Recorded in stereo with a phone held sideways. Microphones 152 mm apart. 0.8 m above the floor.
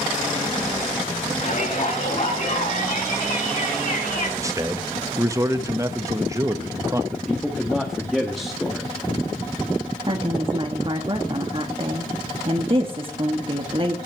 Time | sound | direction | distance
1.4 | a shout | 45° left (ahead or behind) | 6.5 m
4.4 | a man speaking | 20° right (ahead or behind) | 0.7 m
7.1 | a man speaking | centre (ahead or behind) | 1.2 m
10.1 | a woman speaking | 35° right (ahead or behind) | 1.4 m